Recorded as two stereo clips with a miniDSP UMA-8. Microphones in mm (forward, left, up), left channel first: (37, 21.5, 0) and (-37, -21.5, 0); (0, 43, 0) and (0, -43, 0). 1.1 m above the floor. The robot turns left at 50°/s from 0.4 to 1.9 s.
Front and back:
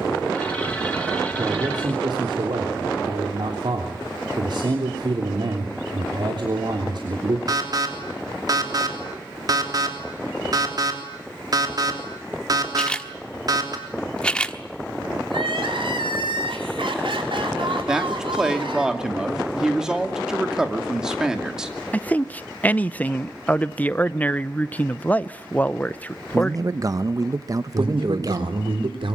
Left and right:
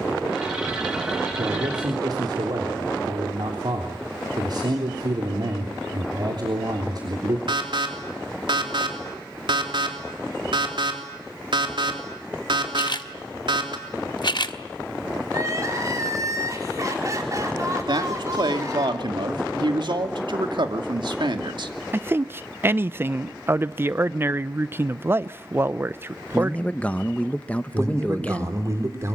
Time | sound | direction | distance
1.4 | a man speaking | 100° right | 3 m
7.5 | an alarm | 110° right | 3.5 m
12.8 | a camera shutter | 105° left | 1.1 m
15.3 | crying | 140° right | 4 m
17.9 | a man speaking | 65° right | 2.5 m
21.9 | a man speaking | 35° right | 0.7 m
26.3 | a man speaking | 165° left | 0.9 m
27.7 | a man speaking | 145° right | 3.5 m